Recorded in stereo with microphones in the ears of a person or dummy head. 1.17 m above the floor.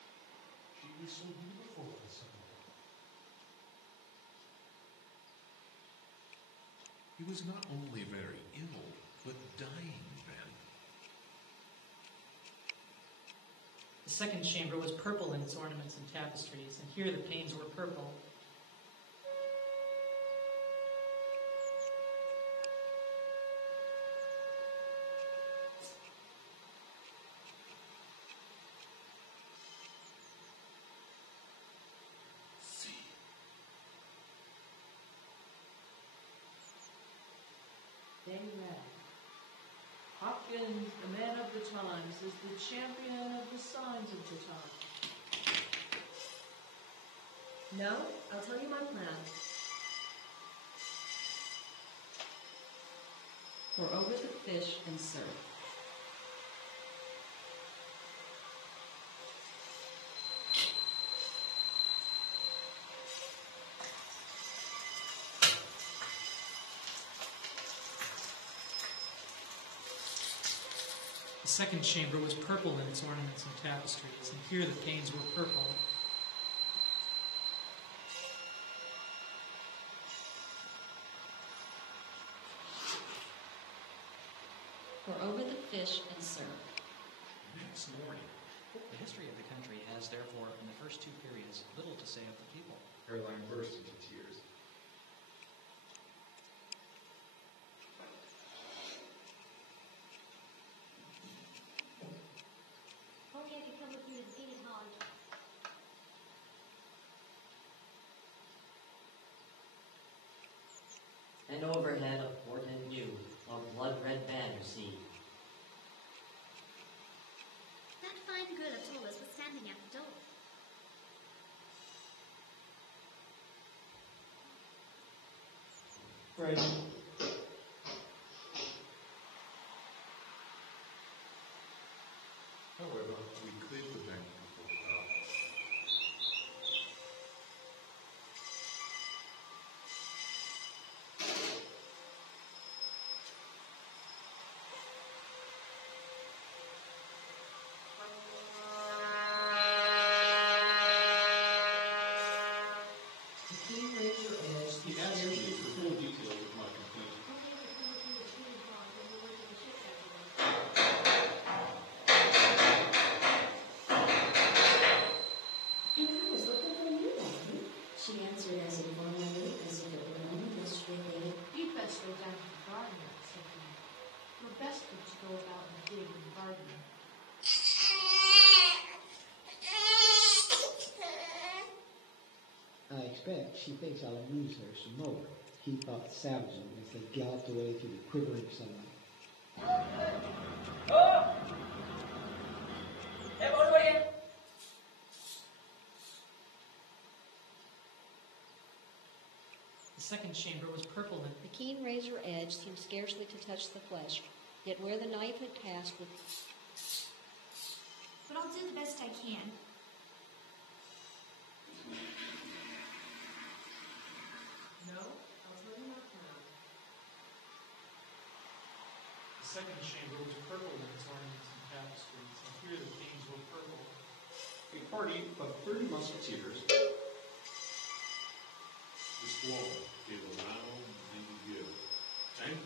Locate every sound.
0.7 s a man speaking: 40° right (ahead or behind), 2.5 m
7.2 s a man speaking: 45° left (ahead or behind), 0.7 m
14.1 s a man speaking: 10° right (ahead or behind), 1.1 m
19.2 s a flute: 45° right (ahead or behind), 2 m
25.8 s a whoosh: 15° right (ahead or behind), 1.0 m
32.2 s whispering: 65° left (ahead or behind), 3 m
38.3 s a woman speaking: 45° right (ahead or behind), 1.1 m
44.8 s a crack: 60° right (ahead or behind), 1.1 m
47.7 s a woman speaking: 40° right (ahead or behind), 0.7 m
53.8 s a woman speaking: 45° left (ahead or behind), 0.7 m
60.5 s a camera shutter: 5° right (ahead or behind), 2 m
63.8 s frying: 50° right (ahead or behind), 1.3 m
69.8 s crumpling: 55° left (ahead or behind), 0.9 m
71.4 s a man speaking: 55° left (ahead or behind), 0.7 m
77.9 s a violin: 45° right (ahead or behind), 1.3 m
82.5 s a zipper: 65° left (ahead or behind), 1.4 m
85.1 s a woman speaking: 30° right (ahead or behind), 1.2 m
87.4 s a man speaking: 60° left (ahead or behind), 1.1 m
88.9 s a man speaking: 65° right (ahead or behind), 0.7 m
93.1 s a man speaking: 65° left (ahead or behind), 3.5 m
98.0 s a drawer: 35° left (ahead or behind), 3 m
103.3 s a woman speaking: 25° right (ahead or behind), 1.7 m
105.0 s knocking: 60° right (ahead or behind), 0.9 m
111.5 s a man speaking: 25° left (ahead or behind), 1.8 m
118.0 s a woman speaking: 45° left (ahead or behind), 0.7 m
123.9 s writing: 10° left (ahead or behind), 2.5 m
126.6 s footsteps: 15° left (ahead or behind), 1.2 m; by 128.8 s 50° left (ahead or behind), 3 m
132.8 s a man speaking: 50° left (ahead or behind), 1.1 m
134.7 s a bird: 50° right (ahead or behind), 1.0 m
141.2 s a gunshot: 70° left (ahead or behind), 1.9 m
148.0 s a trumpet: 75° left (ahead or behind), 1.9 m
153.5 s a woman speaking: 65° left (ahead or behind), 4 m
154.8 s a man speaking: 30° left (ahead or behind), 3.5 m
157.3 s a woman speaking: 65° left (ahead or behind), 3 m
160.4 s hammering: 45° left (ahead or behind), 1.8 m
166.0 s a woman speaking: 60° left (ahead or behind), 3.5 m
171.5 s a woman speaking: 15° left (ahead or behind), 2.5 m
177.4 s a baby crying: 10° right (ahead or behind), 1.2 m
182.9 s a man speaking: 10° left (ahead or behind), 0.7 m
189.6 s a shout: 40° left (ahead or behind), 1.1 m
194.5 s cutlery clinking: 60° left (ahead or behind), 3 m
200.0 s a man speaking: 60° right (ahead or behind), 0.7 m
201.4 s a woman speaking: 30° right (ahead or behind), 0.5 m
206.2 s cutlery clinking: 50° left (ahead or behind), 1.6 m
208.3 s a woman speaking: 85° right, 1.0 m
211.6 s a toilet flushing: 55° left (ahead or behind), 1.5 m
214.8 s a woman speaking: 55° left (ahead or behind), 2 m
219.4 s a man speaking: 5° left (ahead or behind), 1.9 m
224.7 s a man speaking: centre (ahead or behind), 1.7 m
226.7 s a cowbell: 55° left (ahead or behind), 1.2 m
229.2 s a man speaking: 75° left (ahead or behind), 3.5 m